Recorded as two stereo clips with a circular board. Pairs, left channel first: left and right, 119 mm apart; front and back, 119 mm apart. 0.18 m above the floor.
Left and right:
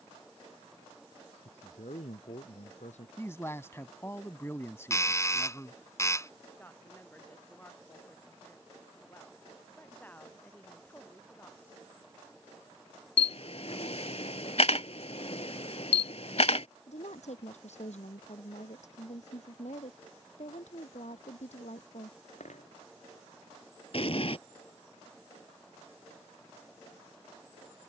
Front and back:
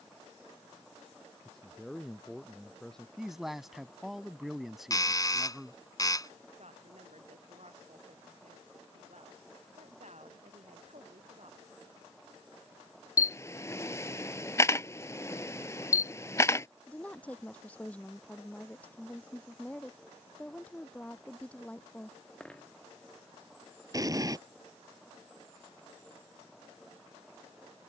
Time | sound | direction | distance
1.4 | a man speaking | 85° left | ?
3.2 | a man speaking | 95° left | ?
4.9 | a doorbell | 40° left | ?
6.6 | a woman speaking | 165° left | ?
13.2 | a camera shutter | 65° left | ?
16.9 | a woman speaking | 80° left | ?
22.4 | a dropped coin | 80° left | ?
23.9 | an explosion | 125° left | ?